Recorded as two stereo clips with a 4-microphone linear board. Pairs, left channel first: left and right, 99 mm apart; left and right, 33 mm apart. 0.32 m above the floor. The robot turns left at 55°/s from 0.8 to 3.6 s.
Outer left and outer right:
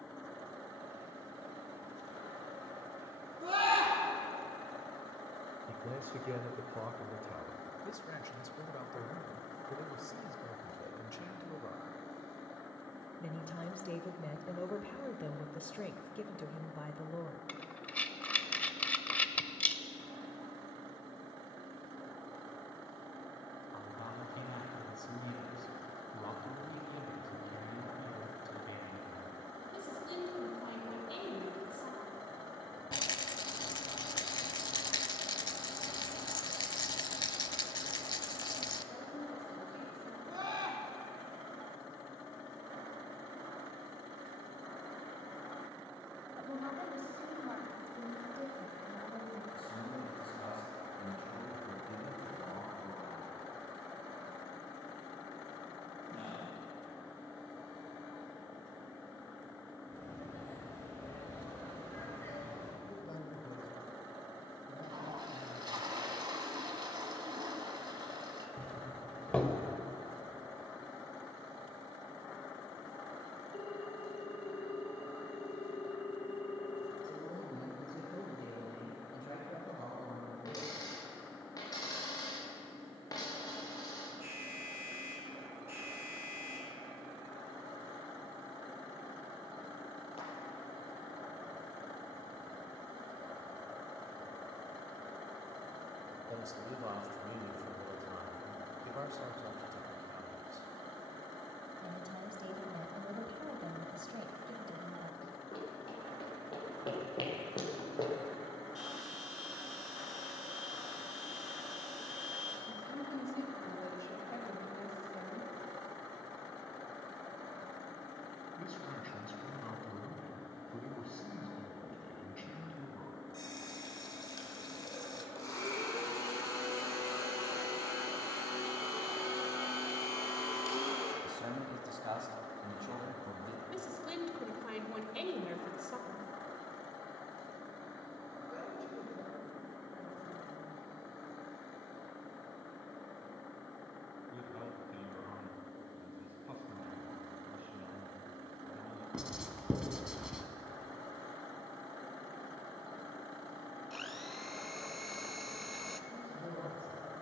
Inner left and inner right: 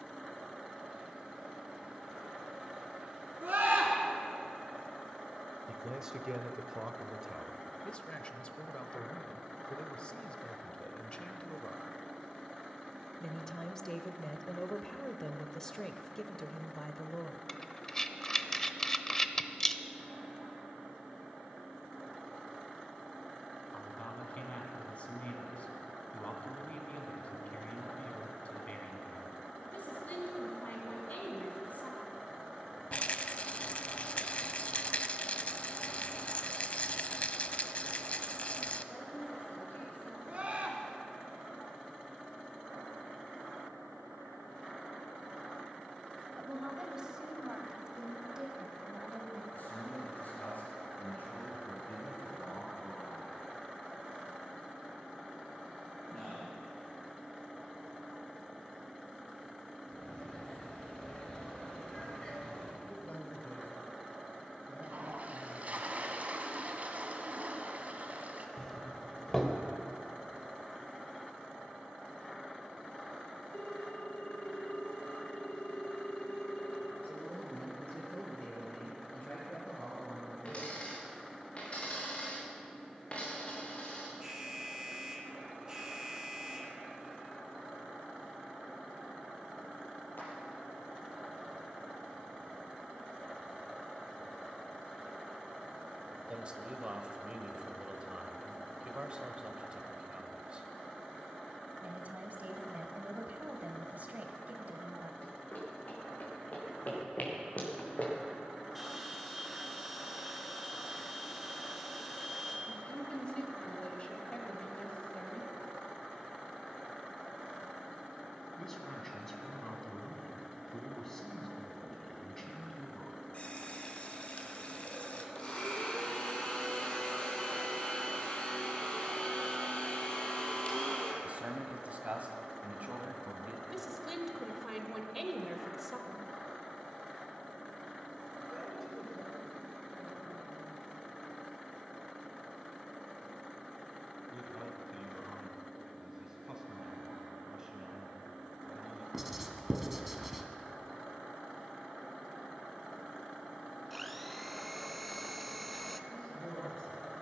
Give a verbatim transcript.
He glanced again at the clock on the tower. His rations brought about their own, for they were seized by Hunter and chained to a rock. Many times David met and overpowered them with the strength given to him by the Lord. Let us leave off union for a little time, give ourselves up to technicalities. Many times David met and overpowered them with the strength given to him by His rations brought about their ruin, for they were seized by Hunter and chained to a rock. And the children forbid. Missus Lynde couldn't find one anywhere for the supper. Good health to your honor, as is customary in the Russian army, and only for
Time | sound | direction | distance
3.4 | a scream | 55° right (ahead or behind) | 4 m
5.7 | a man speaking | 20° right (ahead or behind) | 0.9 m
7.8 | a man speaking | 30° left (ahead or behind) | 0.9 m
13.2 | a woman speaking | 15° left (ahead or behind) | 0.8 m
17.5 | breathing | 15° left (ahead or behind) | 0.6 m
23.7 | a man speaking | 40° left (ahead or behind) | 2.5 m
29.7 | a woman speaking | 55° left (ahead or behind) | 2.5 m
32.9 | a rattle | 45° left (ahead or behind) | 0.5 m
38.9 | a woman speaking | 70° left (ahead or behind) | 7 m
40.3 | a scream | 45° right (ahead or behind) | 3 m
46.4 | a woman speaking | 20° right (ahead or behind) | 2.0 m
49.5 | a man speaking | 60° left (ahead or behind) | 4.5 m
56.1 | a man speaking | 20° left (ahead or behind) | 6 m
59.9 | laughter | 25° left (ahead or behind) | 6.5 m
62.8 | a man speaking | 55° left (ahead or behind) | 1.9 m
64.8 | a toilet flushing | 50° right (ahead or behind) | 1.3 m
68.6 | a doorbell | 10° left (ahead or behind) | 1.8 m
73.5 | a ringtone | 85° left | 2.5 m
77.0 | a man speaking | 45° left (ahead or behind) | 4.5 m
80.5 | a dropped coin | 35° left (ahead or behind) | 5 m
84.2 | an alarm | 20° right (ahead or behind) | 4.5 m
90.2 | a clap | 65° left (ahead or behind) | 6.5 m
96.3 | a man speaking | 35° right (ahead or behind) | 1.3 m
101.8 | a woman speaking | 55° right (ahead or behind) | 1.5 m
105.2 | running footsteps | 55° left (ahead or behind) | 6 m
108.8 | a bell | centre (ahead or behind) | 5.5 m
112.7 | a woman speaking | 30° left (ahead or behind) | 1.9 m
118.6 | a man speaking | 10° left (ahead or behind) | 2.5 m
123.3 | a running tap | 40° left (ahead or behind) | 1.6 m
125.3 | a blender | 35° left (ahead or behind) | 3 m
131.2 | a man speaking | 50° right (ahead or behind) | 1.7 m
133.7 | a woman speaking | 10° right (ahead or behind) | 1.3 m
138.5 | a woman speaking | 5° left (ahead or behind) | 5 m
144.3 | a man speaking | 15° right (ahead or behind) | 1.8 m
149.1 | writing | 5° right (ahead or behind) | 1.2 m
153.9 | a blender | centre (ahead or behind) | 0.8 m
156.1 | a woman speaking | 20° left (ahead or behind) | 7 m